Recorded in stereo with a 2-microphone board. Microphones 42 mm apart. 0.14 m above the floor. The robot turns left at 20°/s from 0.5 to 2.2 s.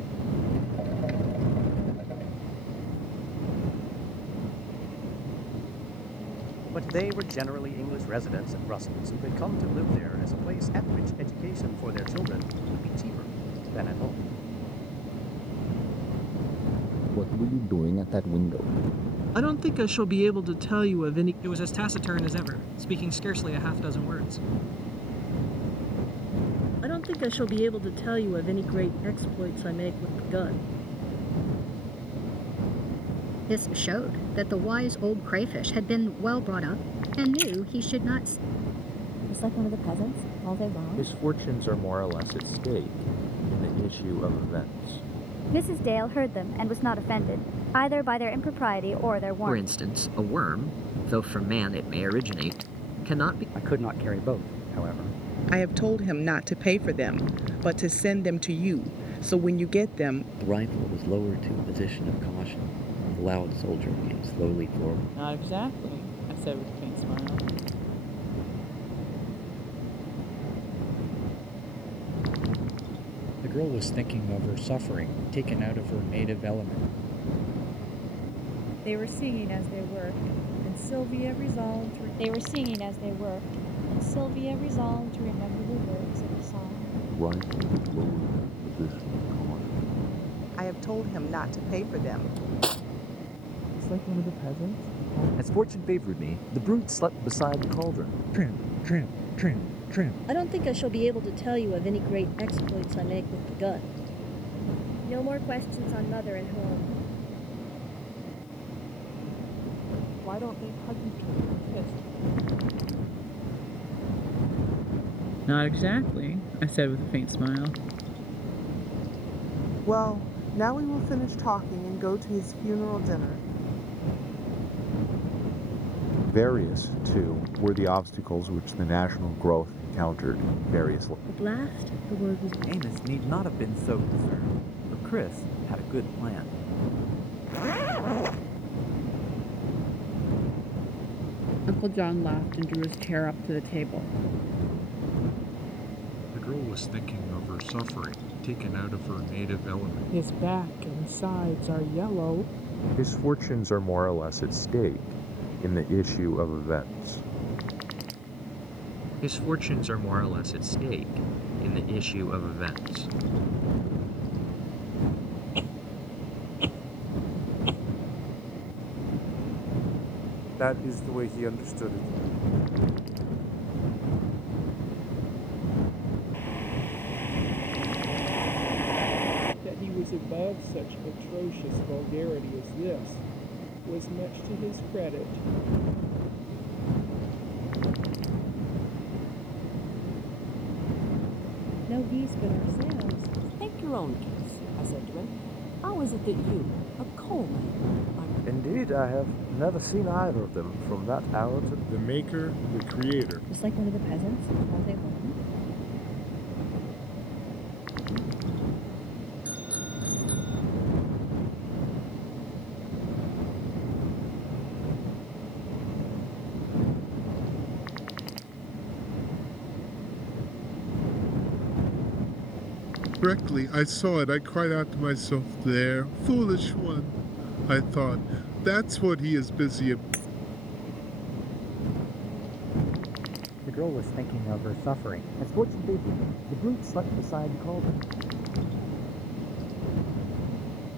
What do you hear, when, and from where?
6.7 s a man speaking: 15° left (ahead or behind)
17.1 s a man speaking: 10° left (ahead or behind)
19.4 s a woman speaking: 25° right (ahead or behind)
21.4 s a man speaking: 25° left (ahead or behind)
26.8 s a woman speaking: 40° left (ahead or behind)
33.5 s a woman speaking: 30° right (ahead or behind)
37.4 s a splash: 55° left (ahead or behind)
39.3 s a woman speaking: 55° left (ahead or behind)
41.0 s a man speaking: 50° left (ahead or behind)
45.5 s a woman speaking: 65° left (ahead or behind)
49.5 s a man speaking: 30° right (ahead or behind)
53.5 s a man speaking: 20° right (ahead or behind)
55.5 s a woman speaking: 25° right (ahead or behind)
60.4 s a man speaking: 30° left (ahead or behind)
65.2 s a woman speaking: 50° right (ahead or behind)
73.4 s a man speaking: 10° left (ahead or behind)
78.8 s a woman speaking: 55° left (ahead or behind)
82.2 s a woman speaking: 20° right (ahead or behind)
87.1 s a man speaking: 70° right (ahead or behind)
90.5 s a woman speaking: 20° left (ahead or behind)
92.4 s cutlery clinking: 25° left (ahead or behind)
93.8 s a woman speaking: 25° left (ahead or behind)
95.4 s a man speaking: 20° left (ahead or behind)
98.3 s a man speaking: 20° left (ahead or behind)
100.3 s a woman speaking: 15° right (ahead or behind)
105.0 s a woman speaking: 55° left (ahead or behind)
110.2 s a woman speaking: 55° left (ahead or behind)
115.5 s a woman speaking: 40° left (ahead or behind)
119.9 s a woman speaking: 80° left
126.3 s a man speaking: 75° left (ahead or behind)
131.3 s a woman speaking: 35° left (ahead or behind)
132.7 s a man speaking: 65° left (ahead or behind)
137.5 s a zipper: 70° left (ahead or behind)
141.7 s a woman speaking: 45° left (ahead or behind)
146.3 s a man speaking: 20° left (ahead or behind)
150.1 s a woman speaking: 50° right (ahead or behind)
153.0 s a man speaking: 75° left (ahead or behind)
159.2 s a man speaking: 20° right (ahead or behind)
165.6 s a whoosh: 65° right (ahead or behind)
170.6 s a man speaking: 70° left (ahead or behind)
176.3 s a bird: 65° left (ahead or behind)
179.6 s a woman speaking: 60° right (ahead or behind)
191.9 s a woman speaking: 60° right (ahead or behind)
193.6 s a woman speaking: 50° left (ahead or behind)
198.5 s a man speaking: 45° right (ahead or behind)
201.9 s a man speaking: 45° left (ahead or behind)
203.5 s a woman speaking: 30° right (ahead or behind)
209.4 s a bicycle bell: 35° right (ahead or behind)
223.2 s a man speaking: centre (ahead or behind)
230.1 s breaking glass: 60° right (ahead or behind)
233.7 s a man speaking: 85° left
235.4 s a man speaking: 80° left